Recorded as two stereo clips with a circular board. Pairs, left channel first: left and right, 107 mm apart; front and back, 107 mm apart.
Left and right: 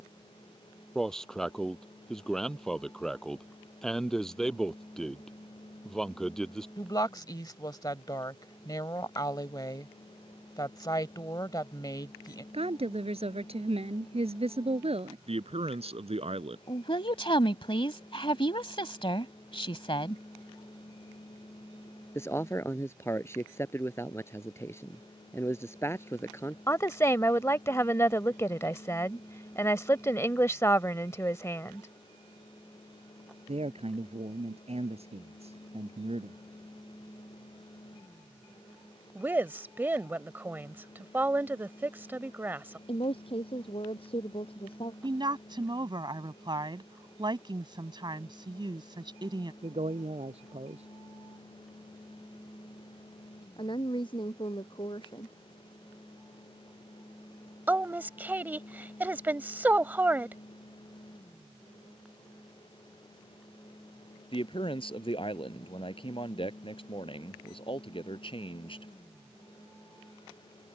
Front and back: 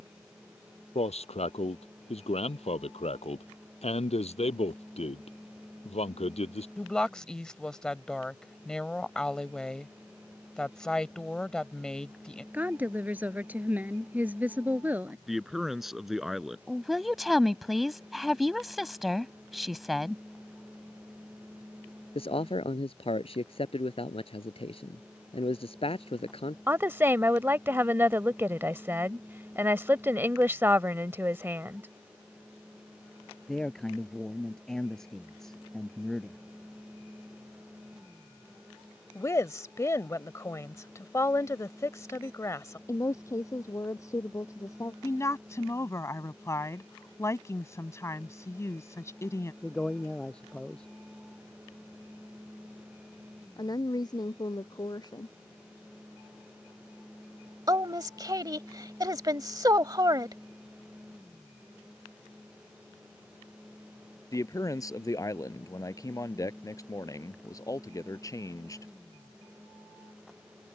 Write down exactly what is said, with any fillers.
Boss crackled, his grandfather crackled, and as they both did, Vanka did the... Two blocks east was that dark, narrow alleyway, that side door that made the... God delivers over to men his visible will. The appearance of the islet. Will you tell me, please, have you a sister? She said. This offer on his part she accepted without much hesitation, and was dispatched with a con... All the same, I would like to have another look at it, I said, and I slipped an English sovereign into his hand. Their kind of war meant ambuscades and murder. Whiz, spin went the coins, to fall into the thick stubby grass. In most cases, words suitable to the self... He knocked him over, I replied, liking sometimes to use such idiot... You're going there, I suppose. An unreasoning form of coercion. Oh, Miss Katie, it has been so horrid. The appearance of the island when I came on deck next morning was altogether changed.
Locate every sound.
0.9 s a man speaking: 5° left
6.8 s a woman speaking: 80° left
12.5 s a woman speaking: 105° right
15.3 s a man speaking: 90° right
16.7 s a woman speaking: 90° left
22.1 s a man speaking: 25° left
26.7 s a woman speaking: 130° left
33.5 s a man speaking: 85° right
39.1 s a woman speaking: 35° right
42.9 s a woman speaking: 60° left
45.0 s a woman speaking: 55° right
49.6 s a man speaking: 80° right
53.6 s a woman speaking: 50° left
57.7 s a woman speaking: 155° right
64.3 s a man speaking: 60° left